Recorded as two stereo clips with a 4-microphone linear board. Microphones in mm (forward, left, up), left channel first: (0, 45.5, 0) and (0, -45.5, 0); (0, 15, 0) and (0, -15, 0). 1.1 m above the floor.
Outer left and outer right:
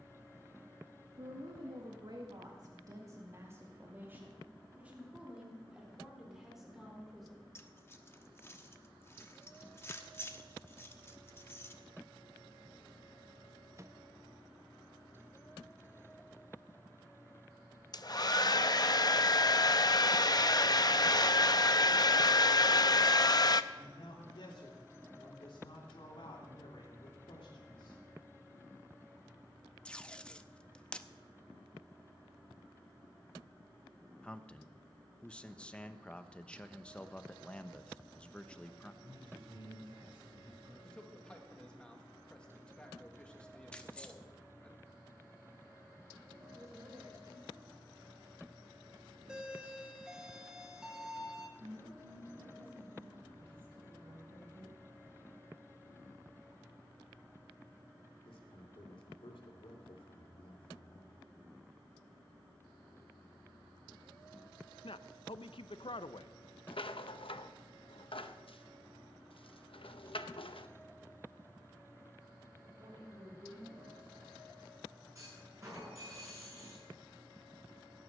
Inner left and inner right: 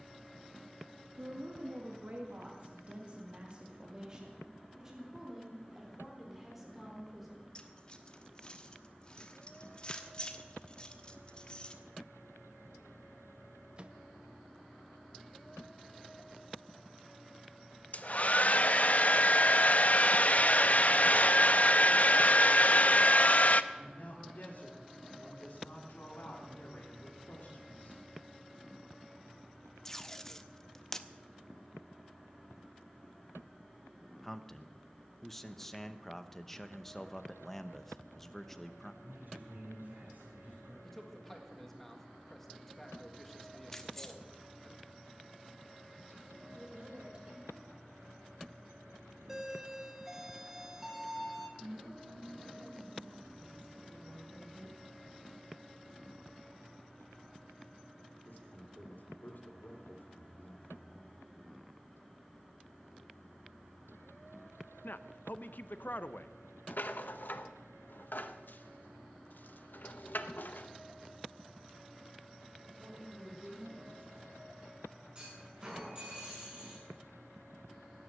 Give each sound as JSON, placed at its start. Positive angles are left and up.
{"t": 1.2, "sound": "a woman speaking", "side_deg": -75, "distance_m": 1.8}
{"t": 7.5, "sound": "keys jangling", "side_deg": 30, "distance_m": 1.1}
{"t": 13.8, "sound": "a microwave", "side_deg": -30, "distance_m": 0.5}
{"t": 17.9, "sound": "a hair dryer", "side_deg": 45, "distance_m": 0.5}
{"t": 23.7, "sound": "a man speaking", "side_deg": 70, "distance_m": 3.0}
{"t": 29.9, "sound": "tape being pulled", "side_deg": 10, "distance_m": 0.6}
{"t": 34.2, "sound": "a man speaking", "side_deg": 10, "distance_m": 0.9}
{"t": 39.0, "sound": "a man speaking", "side_deg": -75, "distance_m": 5.5}
{"t": 40.8, "sound": "a man speaking", "side_deg": 10, "distance_m": 1.7}
{"t": 43.7, "sound": "keys jangling", "side_deg": 15, "distance_m": 1.1}
{"t": 46.5, "sound": "a woman speaking", "side_deg": -35, "distance_m": 4.0}
{"t": 49.3, "sound": "a doorbell", "side_deg": -10, "distance_m": 1.3}
{"t": 51.6, "sound": "a woman speaking", "side_deg": -80, "distance_m": 8.0}
{"t": 58.2, "sound": "a man speaking", "side_deg": 75, "distance_m": 2.5}
{"t": 64.8, "sound": "a man speaking", "side_deg": 75, "distance_m": 0.6}
{"t": 66.7, "sound": "a rattle", "side_deg": 80, "distance_m": 0.7}
{"t": 72.6, "sound": "a woman speaking", "side_deg": -75, "distance_m": 4.0}
{"t": 75.2, "sound": "a clunk", "side_deg": -35, "distance_m": 8.5}